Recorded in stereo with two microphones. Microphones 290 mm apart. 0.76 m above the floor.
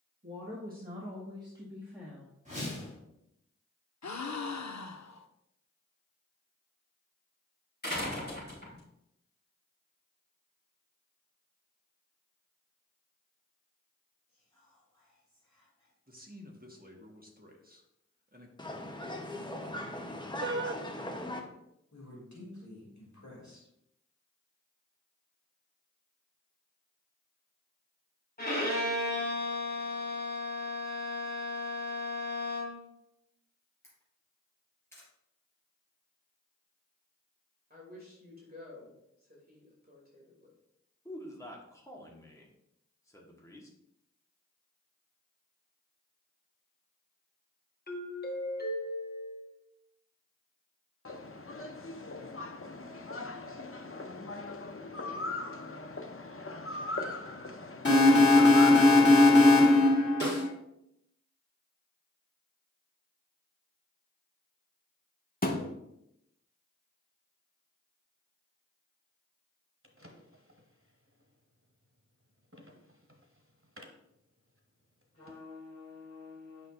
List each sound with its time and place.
0.2 s a woman speaking: 40° right (ahead or behind), 1.3 m; by 2.4 s centre (ahead or behind), 1.8 m
2.5 s a whoosh: 25° right (ahead or behind), 3.5 m
4.0 s a gasp: 70° left (ahead or behind), 0.6 m
7.8 s a door slam: 35° left (ahead or behind), 4 m
14.3 s whispering: 10° left (ahead or behind), 4 m
16.1 s a man speaking: 30° right (ahead or behind), 1.2 m
18.6 s a bird: 15° left (ahead or behind), 0.7 m
20.4 s a shout: 40° right (ahead or behind), 0.6 m
21.9 s a woman speaking: 70° left (ahead or behind), 2.5 m
28.4 s a violin: 30° left (ahead or behind), 2 m
33.8 s a camera shutter: 10° left (ahead or behind), 3 m
37.7 s a woman speaking: 30° right (ahead or behind), 2.5 m
41.0 s a man speaking: 10° left (ahead or behind), 1.3 m
47.9 s a doorbell: 35° left (ahead or behind), 1.0 m
51.0 s a bird: 50° left (ahead or behind), 0.6 m
57.9 s an alarm: 40° left (ahead or behind), 2 m
60.2 s a snare drum: 55° left (ahead or behind), 3.5 m
65.4 s a thud: 30° left (ahead or behind), 0.7 m
69.8 s a drawer: 45° right (ahead or behind), 1.0 m
75.1 s a trumpet: 50° left (ahead or behind), 2.5 m